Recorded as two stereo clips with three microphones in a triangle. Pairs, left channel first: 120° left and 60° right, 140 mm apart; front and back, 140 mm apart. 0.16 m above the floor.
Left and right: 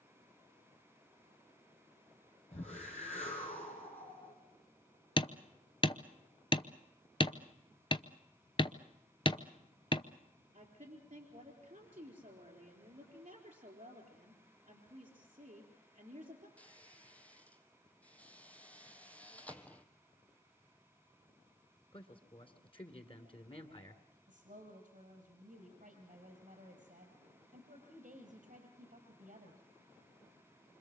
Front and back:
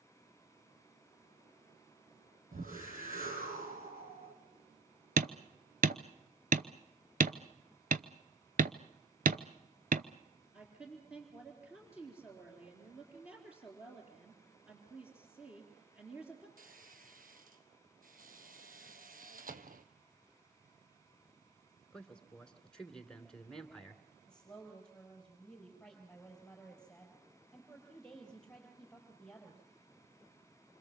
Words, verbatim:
I couldn't think what had come to you so early, and you're looking ever so well again, I'm pleased to see, and here's a th- Teufelsbürst attributed them to the vampire. The slow-wheeled turtle was really frightened by what his mother had said, and for a few days he tried to keep up with the others.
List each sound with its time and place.
2.5 s a whoosh: 160° left, 5 m
5.2 s hammering: 170° left, 0.6 m
10.5 s a woman speaking: 100° right, 4 m
16.6 s a squeak: 160° right, 1.4 m
21.9 s a man speaking: 85° left, 2.5 m
24.3 s a woman speaking: 85° right, 4 m